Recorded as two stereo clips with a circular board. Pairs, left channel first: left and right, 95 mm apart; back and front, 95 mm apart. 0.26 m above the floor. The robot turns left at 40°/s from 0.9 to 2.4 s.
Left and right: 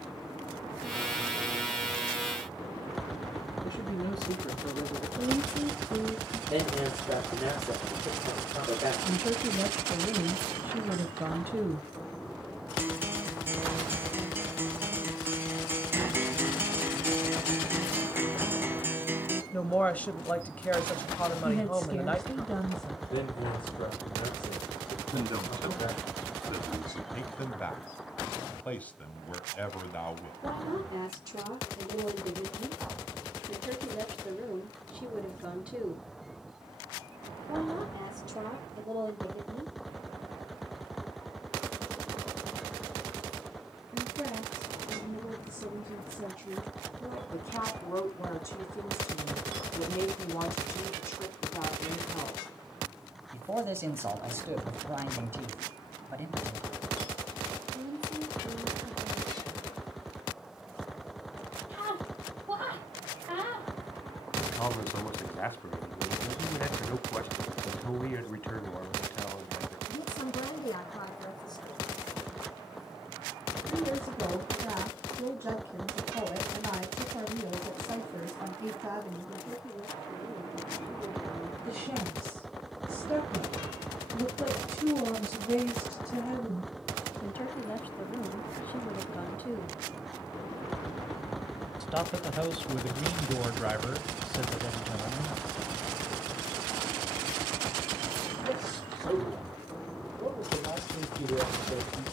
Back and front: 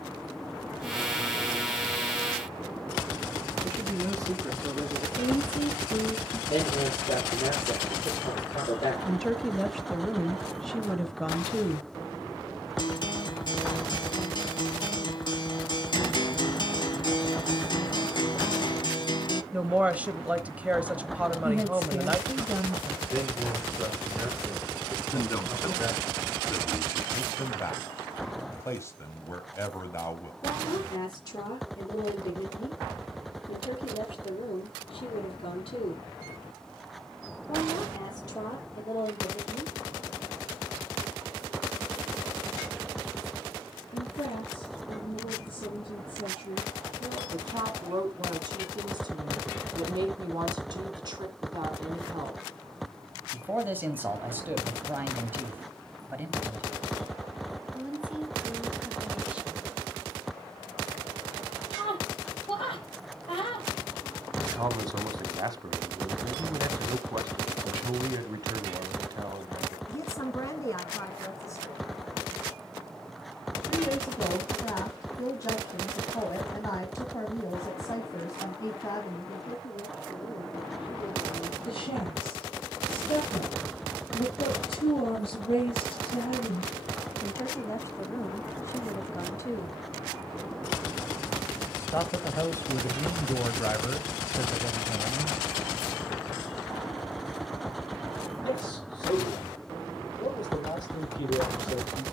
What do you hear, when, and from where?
3.6 s a man speaking: 50° left, 3.5 m
5.2 s a woman speaking: 145° right, 6.5 m
6.5 s a man speaking: 145° right, 7 m
9.1 s a woman speaking: 100° right, 1.0 m
12.8 s a guitar: 155° right, 0.7 m
19.5 s a woman speaking: 45° left, 0.9 m
21.4 s a woman speaking: 15° left, 1.5 m
23.1 s a man speaking: 65° left, 3.5 m
25.1 s a man speaking: 130° right, 3 m
27.1 s a man speaking: 150° left, 1.4 m
30.4 s a woman speaking: 135° right, 5.5 m
33.5 s a woman speaking: 165° right, 4.5 m
37.5 s a woman speaking: 135° right, 6.5 m
43.9 s a woman speaking: 160° right, 5.5 m
47.3 s a woman speaking: 30° left, 3 m
53.3 s a man speaking: 50° right, 1.6 m
57.7 s a woman speaking: 70° right, 1.7 m
61.7 s a scream: 160° right, 7 m
64.4 s a man speaking: 25° left, 1.4 m
69.9 s a woman speaking: 125° left, 2.5 m
73.7 s a woman speaking: 140° right, 2 m
79.3 s a woman speaking: 170° right, 3 m
81.6 s a woman speaking: 170° right, 5 m
87.2 s a woman speaking: 150° left, 1.2 m
91.8 s a man speaking: 170° right, 1.0 m
98.4 s a man speaking: 140° right, 6 m